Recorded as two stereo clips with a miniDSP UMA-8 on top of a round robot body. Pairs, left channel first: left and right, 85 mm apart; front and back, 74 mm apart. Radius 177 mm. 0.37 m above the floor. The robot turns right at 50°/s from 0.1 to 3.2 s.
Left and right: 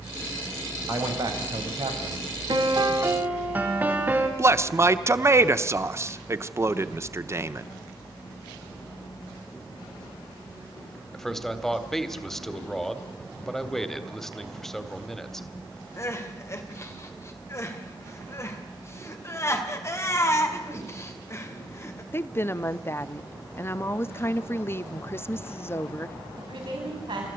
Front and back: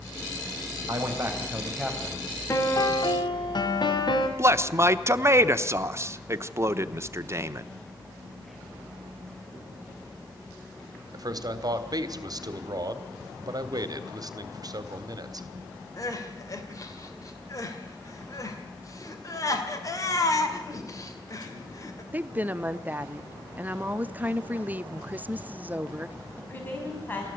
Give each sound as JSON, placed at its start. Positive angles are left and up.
{"t": 0.9, "sound": "a man speaking", "azimuth_deg": -145, "distance_m": 3.5}
{"t": 2.5, "sound": "a piano", "azimuth_deg": -55, "distance_m": 1.9}
{"t": 4.4, "sound": "a man speaking", "azimuth_deg": -140, "distance_m": 1.1}
{"t": 11.1, "sound": "a man speaking", "azimuth_deg": 175, "distance_m": 1.7}
{"t": 16.0, "sound": "crying", "azimuth_deg": 35, "distance_m": 2.5}
{"t": 22.1, "sound": "a woman speaking", "azimuth_deg": 130, "distance_m": 0.9}
{"t": 26.4, "sound": "a woman speaking", "azimuth_deg": -65, "distance_m": 4.5}